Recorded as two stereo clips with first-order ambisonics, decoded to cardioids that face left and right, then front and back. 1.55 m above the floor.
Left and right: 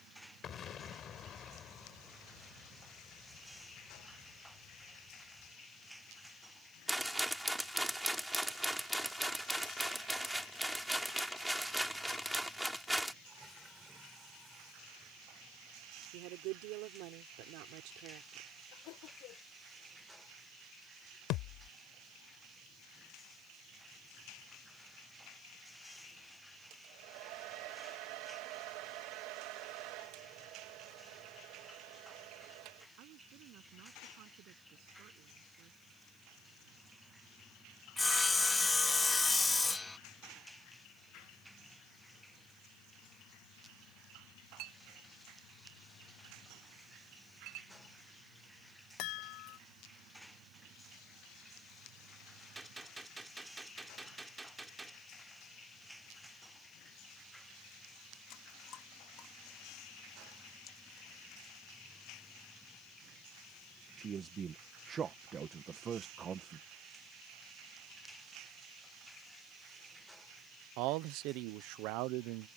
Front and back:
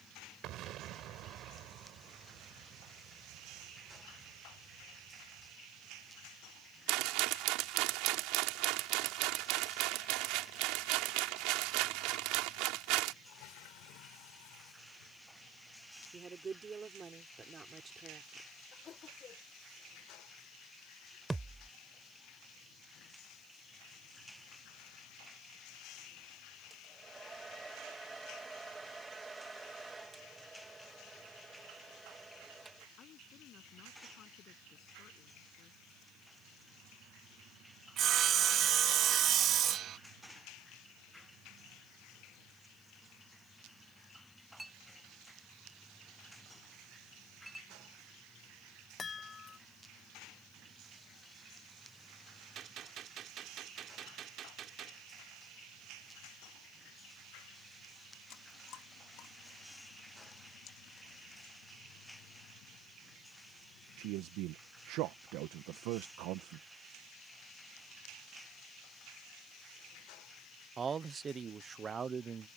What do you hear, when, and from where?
0.4 s an explosion: 145° left
6.9 s a rattle: straight behind
13.2 s a toilet flushing: 10° right
16.1 s a woman speaking: 110° right
18.7 s laughter: 65° left
21.3 s a thud: 100° left
26.7 s a hair dryer: 105° right
33.0 s a woman speaking: 55° right
38.0 s sawing: 160° left
44.6 s a clink: 95° right
49.0 s a chime: 70° left
52.5 s a gunshot: 165° right
58.3 s chewing: 40° left
64.0 s a man speaking: 155° right
70.8 s a man speaking: 110° right